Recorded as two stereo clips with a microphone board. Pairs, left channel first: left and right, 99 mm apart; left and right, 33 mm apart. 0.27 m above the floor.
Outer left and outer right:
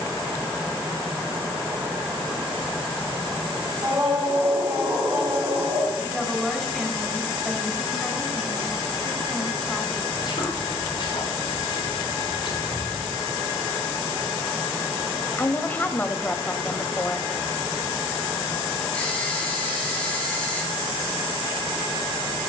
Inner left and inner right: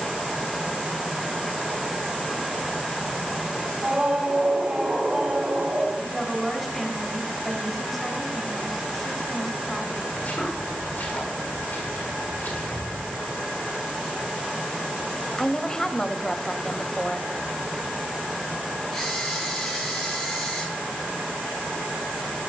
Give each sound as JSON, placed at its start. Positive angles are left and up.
{"t": 3.8, "sound": "a scream", "side_deg": -35, "distance_m": 3.5}
{"t": 6.0, "sound": "a woman speaking", "side_deg": 0, "distance_m": 3.0}
{"t": 10.1, "sound": "footsteps", "side_deg": 45, "distance_m": 8.5}
{"t": 15.4, "sound": "a woman speaking", "side_deg": 20, "distance_m": 0.9}
{"t": 18.9, "sound": "a camera shutter", "side_deg": 10, "distance_m": 5.5}